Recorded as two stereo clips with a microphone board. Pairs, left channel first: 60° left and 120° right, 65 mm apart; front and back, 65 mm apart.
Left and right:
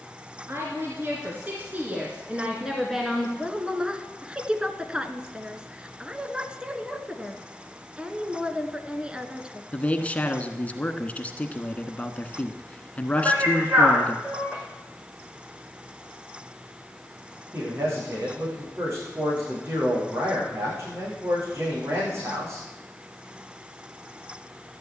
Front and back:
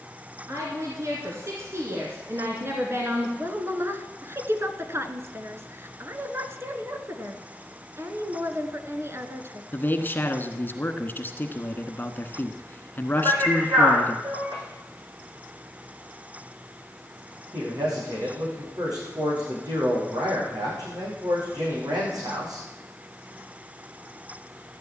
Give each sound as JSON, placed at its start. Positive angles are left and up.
{"t": 0.5, "sound": "a woman speaking", "azimuth_deg": -160, "distance_m": 2.5}
{"t": 3.4, "sound": "a woman speaking", "azimuth_deg": 170, "distance_m": 1.4}
{"t": 9.7, "sound": "a man speaking", "azimuth_deg": 15, "distance_m": 1.2}
{"t": 13.2, "sound": "a man speaking", "azimuth_deg": 175, "distance_m": 9.5}
{"t": 17.5, "sound": "a man speaking", "azimuth_deg": -165, "distance_m": 9.5}